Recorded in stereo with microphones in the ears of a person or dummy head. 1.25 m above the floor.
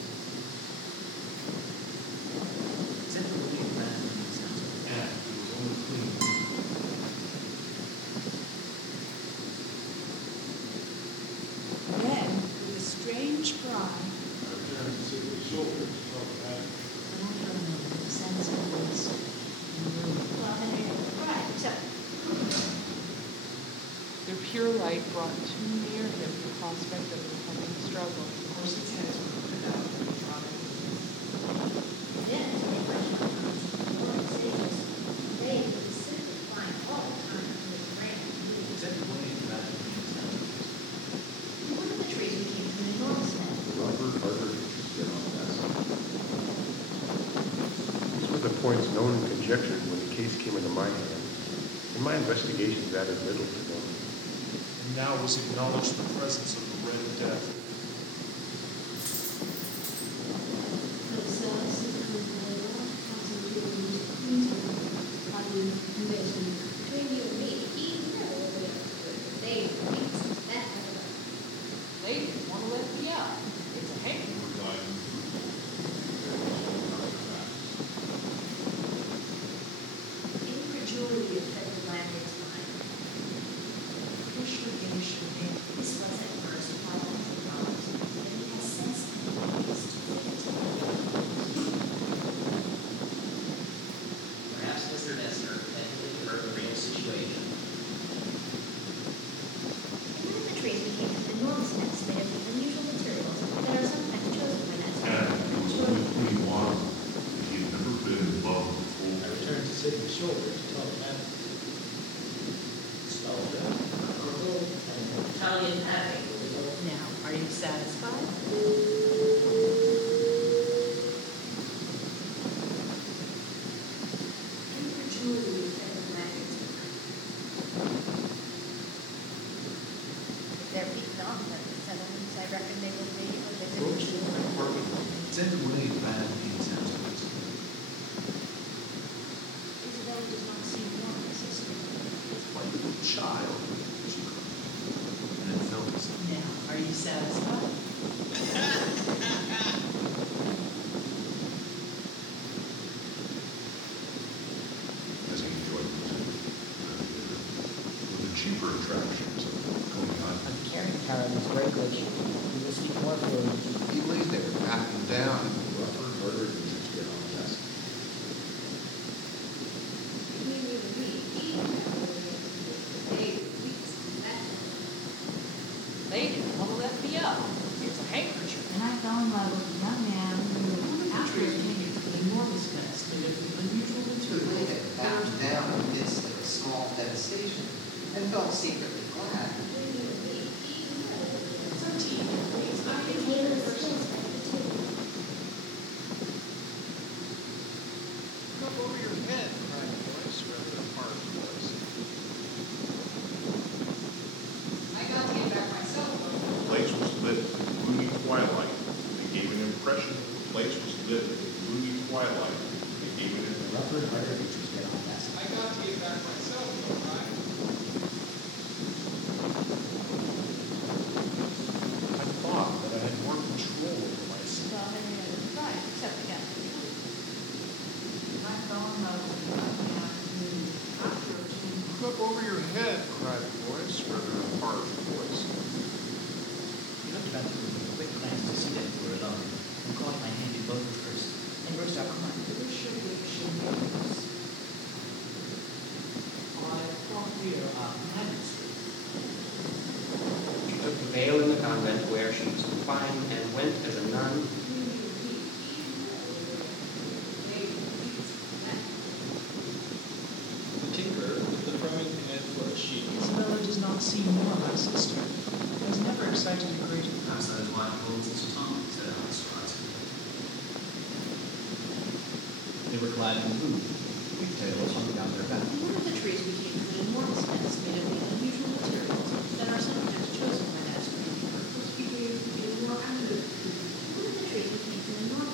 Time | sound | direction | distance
3.1 | a man speaking | 70° right (ahead or behind) | 0.9 m
4.8 | a man speaking | 75° right (ahead or behind) | 3 m
6.2 | a guitar | 75° right (ahead or behind) | 1.3 m
11.9 | a woman speaking | 35° right (ahead or behind) | 0.6 m
14.4 | a man speaking | 10° left (ahead or behind) | 3 m
17.1 | a woman speaking | 10° right (ahead or behind) | 1.1 m
20.4 | a woman speaking | 45° right (ahead or behind) | 2.0 m
21.9 | a drawer | 50° right (ahead or behind) | 1.1 m
24.3 | a woman speaking | 5° right (ahead or behind) | 0.5 m
28.4 | a woman speaking | 10° left (ahead or behind) | 2.5 m
32.1 | a woman speaking | 65° right (ahead or behind) | 3.5 m
38.8 | a man speaking | 10° right (ahead or behind) | 1.2 m
41.6 | a woman speaking | 15° right (ahead or behind) | 1.0 m
43.6 | a man speaking | 5° left (ahead or behind) | 0.6 m
48.1 | a man speaking | 10° left (ahead or behind) | 0.7 m
54.8 | a man speaking | 25° right (ahead or behind) | 0.9 m
59.0 | a dropped coin | 10° right (ahead or behind) | 2.5 m
61.1 | a woman speaking | 10° left (ahead or behind) | 2.5 m
66.8 | a woman speaking | 60° right (ahead or behind) | 1.8 m
72.0 | a woman speaking | 20° right (ahead or behind) | 1.2 m
74.2 | a man speaking | 25° left (ahead or behind) | 1.8 m
80.5 | a woman speaking | 5° left (ahead or behind) | 3 m
84.3 | a woman speaking | 55° right (ahead or behind) | 1.7 m
85.8 | a woman speaking | 65° right (ahead or behind) | 0.9 m
91.5 | a splash | 25° left (ahead or behind) | 2 m
94.5 | a man speaking | 5° left (ahead or behind) | 1.5 m
100.1 | a woman speaking | 45° right (ahead or behind) | 1.0 m
105.0 | a man speaking | 55° right (ahead or behind) | 3 m
109.2 | a man speaking | 25° left (ahead or behind) | 1.6 m
113.0 | a man speaking | 30° right (ahead or behind) | 2.5 m
116.7 | a woman speaking | 5° right (ahead or behind) | 0.8 m
118.5 | an alarm | 35° right (ahead or behind) | 1.2 m
124.7 | a woman speaking | 55° right (ahead or behind) | 3.5 m
130.6 | a woman speaking | 15° right (ahead or behind) | 0.8 m
133.8 | a man speaking | 5° left (ahead or behind) | 1.0 m
135.3 | a man speaking | 70° right (ahead or behind) | 1.4 m
139.8 | a woman speaking | 30° left (ahead or behind) | 1.3 m
142.5 | a man speaking | 15° left (ahead or behind) | 0.8 m
146.2 | a woman speaking | 20° left (ahead or behind) | 1.8 m
148.3 | laughter | 5° left (ahead or behind) | 1.0 m
155.3 | a man speaking | 25° right (ahead or behind) | 1.0 m
160.4 | a man speaking | 25° left (ahead or behind) | 0.5 m
163.9 | a man speaking | 5° right (ahead or behind) | 1.0 m
165.6 | a man speaking | 25° left (ahead or behind) | 2 m
170.3 | a woman speaking | 80° right | 2.5 m
176.1 | a woman speaking | centre (ahead or behind) | 1.1 m
178.7 | a woman speaking | 15° left (ahead or behind) | 1.1 m
180.7 | a woman speaking | 65° right (ahead or behind) | 1.2 m
184.3 | a man speaking | 20° right (ahead or behind) | 2.5 m
189.6 | a woman speaking | 85° right | 3.5 m
191.8 | a woman speaking | 30° right (ahead or behind) | 3.5 m
193.1 | a woman speaking | 15° left (ahead or behind) | 0.8 m
198.5 | a man speaking | 35° left (ahead or behind) | 0.6 m
204.9 | a woman speaking | 85° right | 2.5 m
206.5 | a man speaking | 80° right | 0.9 m
210.3 | a man speaking | 30° right (ahead or behind) | 1.3 m
213.6 | a man speaking | 45° left (ahead or behind) | 0.8 m
215.3 | a woman speaking | 40° right (ahead or behind) | 2 m
222.2 | a man speaking | 30° right (ahead or behind) | 0.6 m
224.7 | a woman speaking | 15° left (ahead or behind) | 1.1 m
228.3 | a woman speaking | 20° right (ahead or behind) | 3 m
231.9 | a man speaking | 5° right (ahead or behind) | 0.6 m
237.1 | a man speaking | 15° right (ahead or behind) | 1.3 m
242.5 | a woman speaking | 55° right (ahead or behind) | 2.5 m
246.6 | a man speaking | 30° right (ahead or behind) | 0.8 m
250.7 | a man speaking | 15° left (ahead or behind) | 1.7 m
254.5 | a woman speaking | 85° right | 3.5 m
260.8 | a man speaking | 10° right (ahead or behind) | 1.2 m
263.1 | a woman speaking | 25° left (ahead or behind) | 1.0 m
267.2 | a man speaking | 85° right | 2.5 m
272.9 | a man speaking | 50° right (ahead or behind) | 0.6 m
275.7 | a woman speaking | 55° right (ahead or behind) | 1.9 m
281.7 | a woman speaking | 80° right | 3 m
284.0 | a woman speaking | 75° right (ahead or behind) | 1.2 m